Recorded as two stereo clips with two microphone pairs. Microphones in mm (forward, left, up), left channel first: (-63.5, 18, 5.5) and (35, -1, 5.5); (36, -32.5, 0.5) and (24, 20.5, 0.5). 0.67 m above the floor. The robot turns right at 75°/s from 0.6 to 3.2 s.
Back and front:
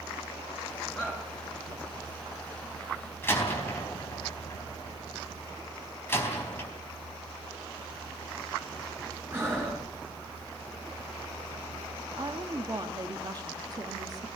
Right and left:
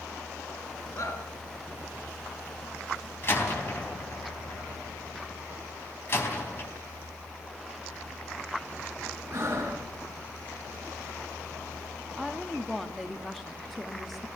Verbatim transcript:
I only want Lady Lushing to understand.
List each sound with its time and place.
0.9 s a shout: 125° right, 7.5 m; by 1.2 s 105° right, 7.5 m
3.2 s a door slam: 125° right, 3.5 m
9.3 s breathing: 55° left, 4 m
12.2 s a woman speaking: 10° left, 1.4 m